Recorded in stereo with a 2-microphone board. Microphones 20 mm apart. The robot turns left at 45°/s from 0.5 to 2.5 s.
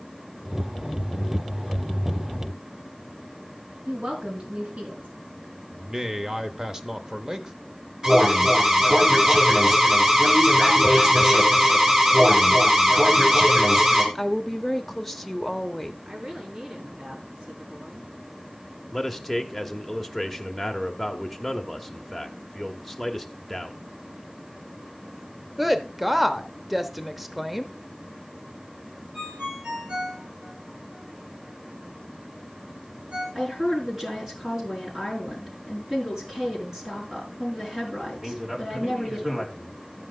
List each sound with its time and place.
3.9 s a woman speaking: 70° right (ahead or behind), 4 m
5.7 s a man speaking: 30° right (ahead or behind), 0.9 m
8.0 s an alarm: 35° right (ahead or behind), 4.5 m
14.2 s a woman speaking: centre (ahead or behind), 0.9 m
16.1 s a woman speaking: 55° right (ahead or behind), 5 m
18.9 s a man speaking: centre (ahead or behind), 1.1 m
25.6 s a woman speaking: 10° right (ahead or behind), 0.8 m
29.1 s a ringtone: 70° right (ahead or behind), 6 m
33.4 s a woman speaking: 20° right (ahead or behind), 4.5 m
38.2 s a man speaking: 35° right (ahead or behind), 3.5 m